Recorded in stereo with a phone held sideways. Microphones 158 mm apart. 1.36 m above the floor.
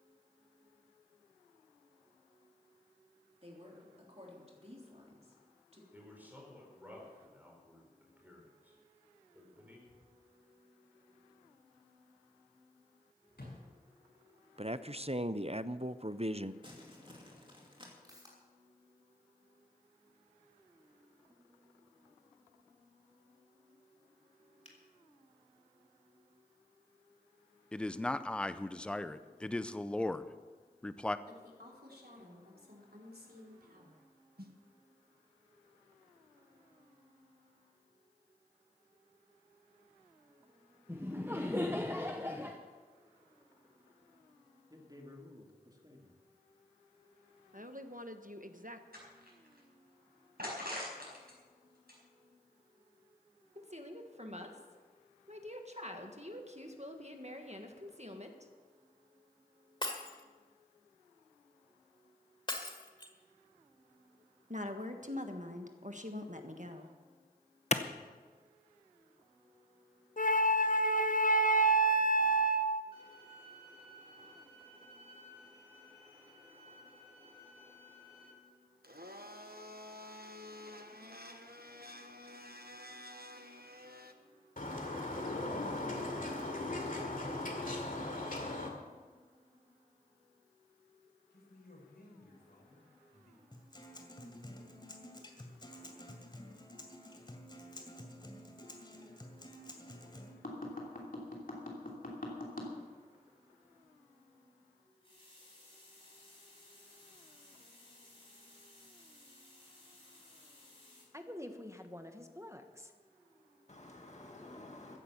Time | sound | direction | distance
3.4 | a woman speaking | 40° right (ahead or behind) | 3.5 m
5.9 | a man speaking | 10° right (ahead or behind) | 5 m
9.9 | a thud | 85° left | 7.5 m
14.6 | a man speaking | 40° right (ahead or behind) | 0.5 m
16.6 | crumpling | 30° right (ahead or behind) | 2.5 m
18.0 | a pop | 25° right (ahead or behind) | 6 m
24.6 | a finger snap | 45° left (ahead or behind) | 2.5 m
27.7 | a man speaking | 5° left (ahead or behind) | 0.6 m
31.3 | a woman speaking | 80° right | 3.5 m
34.4 | a snare drum | 80° right | 1.4 m
40.9 | laughter | 15° right (ahead or behind) | 0.9 m
44.7 | a man speaking | 25° right (ahead or behind) | 2 m
47.5 | a woman speaking | 60° right (ahead or behind) | 1.0 m
48.9 | crushing | 75° right (ahead or behind) | 5 m
53.5 | a woman speaking | 45° right (ahead or behind) | 1.7 m
59.8 | breaking glass | 30° left (ahead or behind) | 1.6 m
64.5 | a woman speaking | 50° right (ahead or behind) | 1.4 m
67.7 | a clap | 45° left (ahead or behind) | 0.8 m
70.2 | a flute | 60° left (ahead or behind) | 0.6 m
72.9 | a violin | 35° right (ahead or behind) | 4 m
78.8 | a blender | 75° right (ahead or behind) | 1.0 m
84.6 | a bird | 60° left (ahead or behind) | 2 m
91.3 | a man speaking | 85° left | 6 m
93.5 | a guitar | 30° left (ahead or behind) | 2 m
100.4 | tapping | 60° left (ahead or behind) | 3 m
105.0 | a running tap | 35° left (ahead or behind) | 8 m
111.1 | a woman speaking | 20° right (ahead or behind) | 1.3 m
113.7 | a bird | 45° left (ahead or behind) | 1.9 m